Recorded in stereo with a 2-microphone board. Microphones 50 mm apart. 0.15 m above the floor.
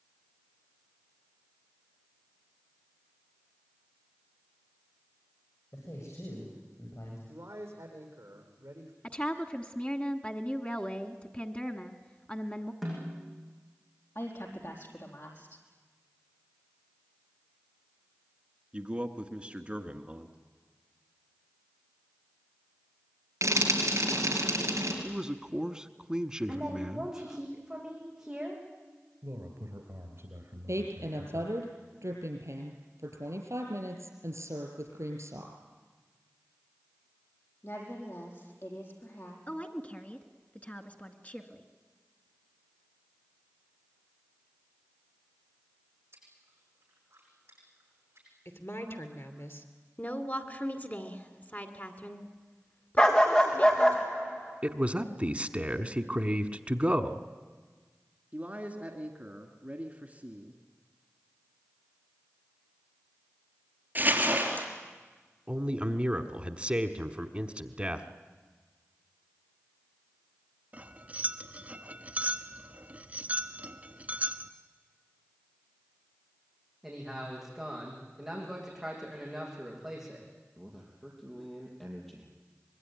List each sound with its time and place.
5.7 s a man speaking: 80° left, 7.5 m
7.3 s a man speaking: 60° right (ahead or behind), 7 m
9.0 s a woman speaking: 30° left (ahead or behind), 1.1 m
12.8 s a snare drum: 5° left (ahead or behind), 8.5 m
14.2 s a woman speaking: 55° left (ahead or behind), 4.5 m
18.7 s a man speaking: 25° right (ahead or behind), 1.5 m
23.4 s frying: 80° right, 8 m
25.0 s a man speaking: 15° right (ahead or behind), 1.0 m
26.5 s a woman speaking: 10° right (ahead or behind), 7.5 m
29.2 s a man speaking: 55° right (ahead or behind), 3 m
30.7 s a woman speaking: 75° right (ahead or behind), 5 m
37.6 s a woman speaking: 60° left (ahead or behind), 6.5 m
39.5 s a woman speaking: 30° left (ahead or behind), 1.8 m
46.1 s chewing: 55° right (ahead or behind), 9 m
48.5 s a woman speaking: 65° left (ahead or behind), 3 m
50.0 s a woman speaking: 40° left (ahead or behind), 2 m
53.0 s a dog barking: 25° left (ahead or behind), 4.5 m
54.6 s a man speaking: 25° right (ahead or behind), 1.1 m
58.3 s a man speaking: 30° right (ahead or behind), 1.7 m
64.0 s crumpling: 40° right (ahead or behind), 3 m
65.5 s a man speaking: 25° right (ahead or behind), 1.2 m
70.7 s cutlery clinking: 30° right (ahead or behind), 1.1 m
76.8 s a man speaking: 5° right (ahead or behind), 8 m
80.6 s a man speaking: 5° left (ahead or behind), 4 m